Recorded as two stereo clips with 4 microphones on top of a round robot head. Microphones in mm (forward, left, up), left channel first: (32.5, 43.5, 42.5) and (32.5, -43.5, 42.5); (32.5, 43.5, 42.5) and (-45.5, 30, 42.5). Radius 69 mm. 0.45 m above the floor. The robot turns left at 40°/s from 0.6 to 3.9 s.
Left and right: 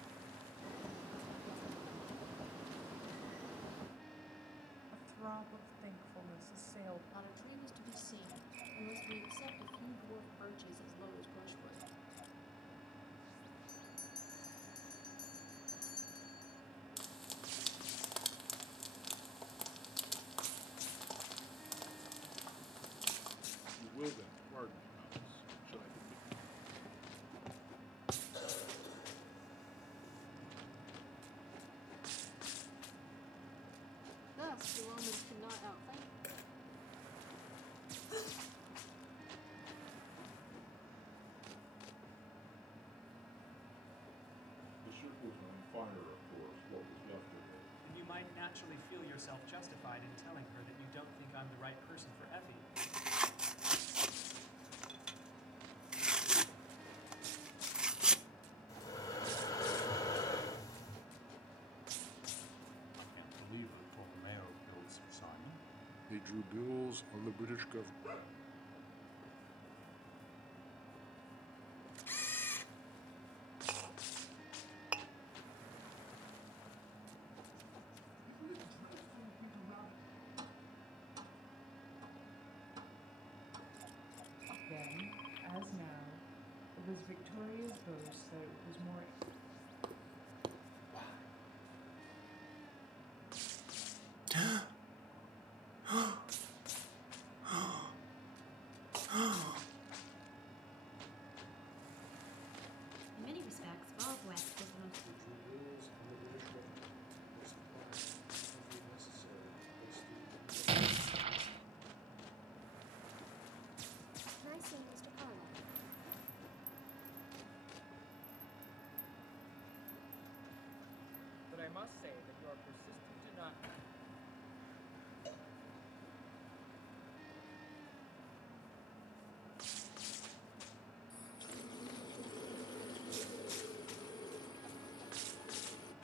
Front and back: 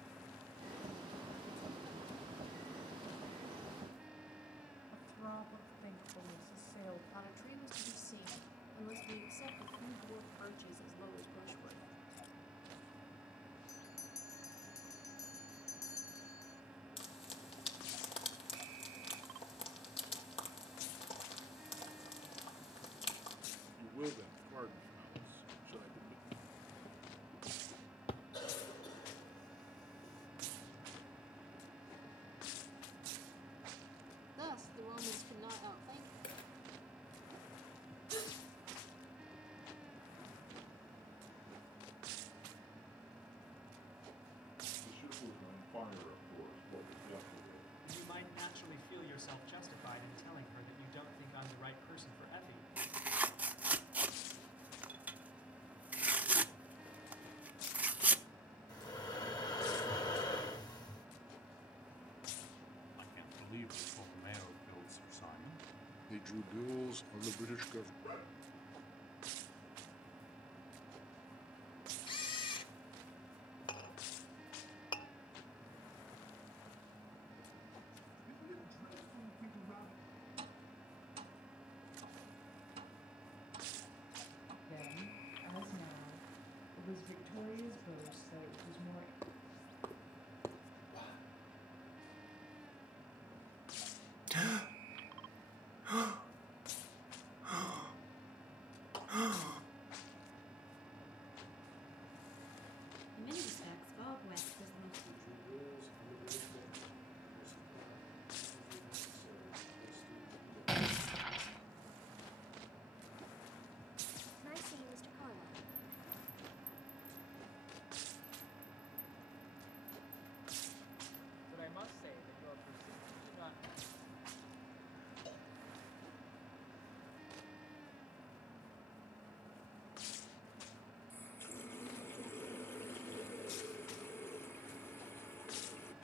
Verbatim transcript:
After all, what thankfulness is sailed. Not a tree was to be seen, unless we accept a few dwarf birches as low as brushwood. You will then, pardon me, Mouse. Shall I begin? Thus, the Romans could not outthink. The ship was on fire, of course, what was left of it. You might naturally feel yourself justified in telling her that you don't think I'm the right person for Effie. They drew bills on the British government. Then, as now, it was Victoria's boast that it was more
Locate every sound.
4.9 s a woman speaking: 35° right, 2.5 m
7.1 s a woman speaking: 55° left, 2.5 m
13.7 s a bell: 50° left, 4.5 m
17.0 s frying: 5° left, 2.5 m
23.8 s a man speaking: 155° left, 1.5 m
25.1 s footsteps: 10° right, 3 m; by 28.2 s straight ahead, 1.0 m
28.3 s a cough: 45° left, 2 m
34.4 s a woman speaking: 155° right, 1.3 m
36.2 s a dropped coin: 30° left, 3 m
38.1 s a sneeze: 35° left, 4.5 m
44.8 s a man speaking: 30° right, 9 m
47.8 s a man speaking: 30° left, 3.5 m
52.8 s tearing paper: 150° right, 0.9 m
58.7 s breathing: 45° left, 2.5 m
63.0 s a man speaking: 50° left, 2.5 m
66.1 s a man speaking: 65° right, 0.7 m
68.0 s a dog barking: 5° right, 5 m
72.1 s a camera shutter: 25° left, 1.2 m
73.7 s a clink: 15° right, 1.1 m
78.3 s a man speaking: 65° right, 4 m
80.4 s tapping: 145° right, 0.7 m
84.7 s a woman speaking: 25° right, 3.5 m
89.2 s footsteps: 65° right, 1.9 m; by 90.6 s 60° right, 0.8 m
90.9 s whispering: 15° left, 3.5 m
94.3 s a gasp: 95° right, 1.9 m
98.9 s a clap: 25° right, 4.5 m
103.2 s a woman speaking: 5° right, 4.5 m
105.0 s a man speaking: 45° right, 8 m
110.7 s an explosion: 80° right, 0.7 m
114.4 s a woman speaking: 70° right, 1.9 m
115.7 s a rattle: 110° right, 1.7 m
121.5 s a woman speaking: 30° right, 1.9 m
123.6 s a sliding door: 25° left, 2.5 m
125.2 s a cowbell: 25° left, 3.5 m
131.1 s a running tap: 65° left, 0.7 m